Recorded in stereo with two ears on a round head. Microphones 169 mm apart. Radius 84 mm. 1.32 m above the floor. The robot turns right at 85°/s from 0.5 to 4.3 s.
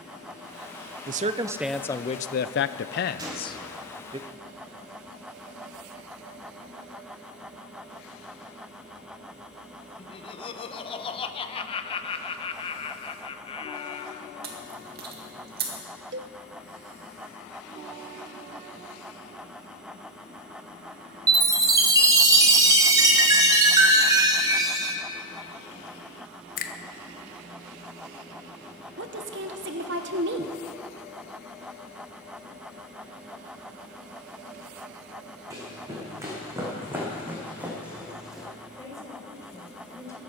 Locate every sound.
1.1 s a man speaking: 55° right, 0.5 m; by 4.2 s 150° right, 0.5 m
3.2 s a gunshot: 25° right, 3 m; by 3.7 s 20° left, 3 m
10.0 s laughter: 30° left (ahead or behind), 0.8 m
14.4 s chewing: 55° right (ahead or behind), 1.9 m
16.1 s a cowbell: 65° right (ahead or behind), 0.9 m
21.3 s a chime: 20° right (ahead or behind), 1.3 m
26.6 s a finger snap: 45° left (ahead or behind), 1.0 m
29.0 s a woman speaking: 65° right (ahead or behind), 1.0 m
35.5 s running footsteps: 20° right (ahead or behind), 5 m; by 38.5 s centre (ahead or behind), 3.5 m
38.8 s a woman speaking: 15° left (ahead or behind), 4 m